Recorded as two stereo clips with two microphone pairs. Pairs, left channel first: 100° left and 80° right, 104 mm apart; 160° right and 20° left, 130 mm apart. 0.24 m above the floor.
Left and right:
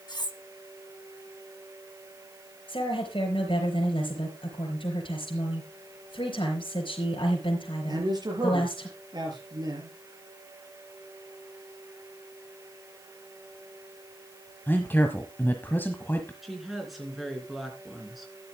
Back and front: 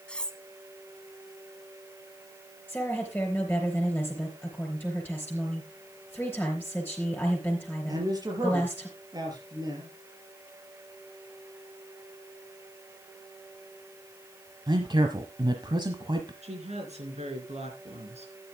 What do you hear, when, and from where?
0.1 s cutlery clinking: 120° left, 1.1 m
2.7 s a woman speaking: 120° left, 4 m
7.9 s a man speaking: 35° right, 5.5 m
14.7 s a woman speaking: 40° left, 1.4 m
16.4 s a woman speaking: 10° left, 3.5 m